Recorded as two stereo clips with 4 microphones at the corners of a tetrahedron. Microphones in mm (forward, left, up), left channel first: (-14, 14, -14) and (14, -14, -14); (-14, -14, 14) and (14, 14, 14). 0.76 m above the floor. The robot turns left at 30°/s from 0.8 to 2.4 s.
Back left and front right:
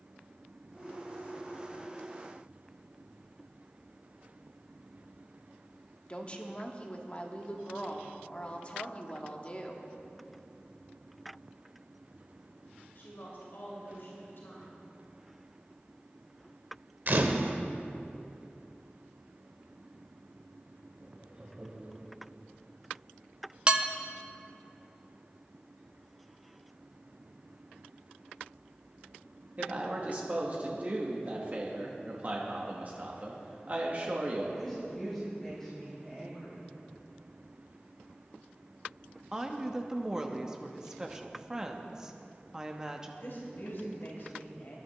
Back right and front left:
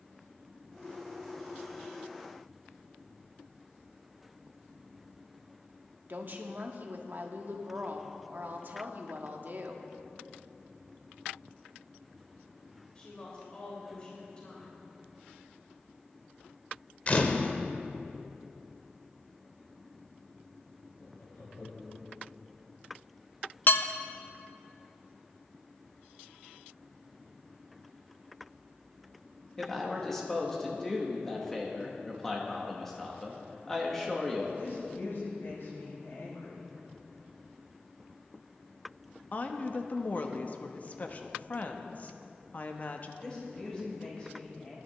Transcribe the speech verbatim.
Don't you monkey with my Lulu girl, or I'll tell you what I'll do. She lost all notion of time. If I were disposed to do that favor, replied Baba Mustapha, I assure you... This music makes me angry. I knew that the Morleys were his special friends. I imagine... This music makes me angry.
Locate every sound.
6.1 s a woman speaking: 75° left, 1.2 m
12.9 s a woman speaking: 160° left, 2.5 m
17.1 s a camera shutter: 80° right, 1.0 m
21.0 s laughter: 110° right, 4 m
23.7 s dishes clattering: 105° right, 0.6 m
29.6 s a man speaking: 60° right, 1.3 m
34.6 s a woman speaking: 145° right, 5 m
39.3 s a woman speaking: 110° right, 1.0 m
43.2 s a woman speaking: 160° left, 3.5 m